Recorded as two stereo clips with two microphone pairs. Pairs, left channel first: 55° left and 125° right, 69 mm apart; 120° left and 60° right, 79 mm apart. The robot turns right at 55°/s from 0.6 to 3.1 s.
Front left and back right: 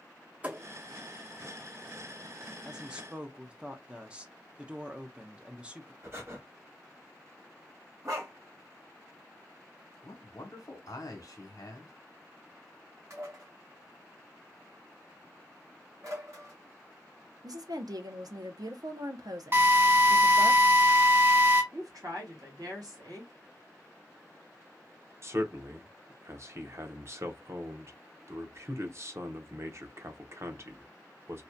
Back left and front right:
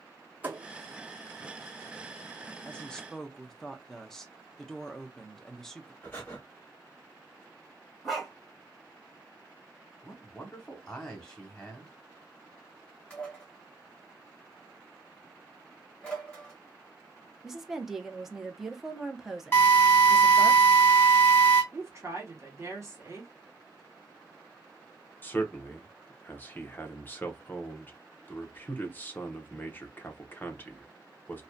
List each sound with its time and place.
0.4 s a thud: 95° right, 0.8 m; by 0.7 s 90° right, 0.8 m
2.6 s a woman speaking: 170° left, 0.5 m; by 5.9 s 165° right, 0.5 m
6.0 s breathing: 170° right, 1.4 m
8.0 s a dog barking: 145° right, 1.6 m
10.0 s a man speaking: 50° left, 1.0 m
13.1 s dishes clattering: 160° right, 1.4 m
17.4 s a woman speaking: 145° right, 0.6 m
19.5 s a drill: 175° right, 1.4 m
21.7 s a woman speaking: 110° right, 1.6 m
25.2 s a man speaking: 170° right, 0.7 m